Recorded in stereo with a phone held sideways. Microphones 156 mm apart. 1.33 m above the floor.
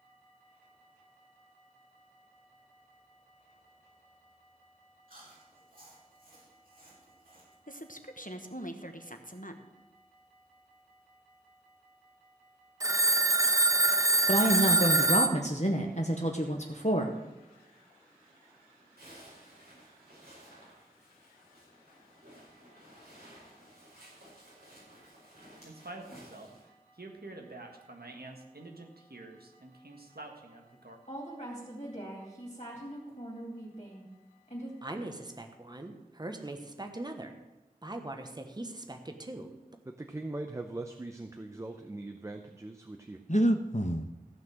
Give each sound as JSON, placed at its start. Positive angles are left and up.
{"t": 5.1, "sound": "chewing", "side_deg": -65, "distance_m": 4.5}
{"t": 7.7, "sound": "a woman speaking", "side_deg": 60, "distance_m": 1.1}
{"t": 12.8, "sound": "a phone ringing", "side_deg": -20, "distance_m": 0.6}
{"t": 14.3, "sound": "a woman speaking", "side_deg": 45, "distance_m": 0.9}
{"t": 19.0, "sound": "a zipper", "side_deg": -85, "distance_m": 5.5}
{"t": 25.6, "sound": "a man speaking", "side_deg": -85, "distance_m": 1.7}
{"t": 31.1, "sound": "a woman speaking", "side_deg": 45, "distance_m": 3.0}
{"t": 34.8, "sound": "a woman speaking", "side_deg": -25, "distance_m": 1.2}
{"t": 39.9, "sound": "a man speaking", "side_deg": -20, "distance_m": 0.7}
{"t": 43.3, "sound": "breathing", "side_deg": 50, "distance_m": 0.7}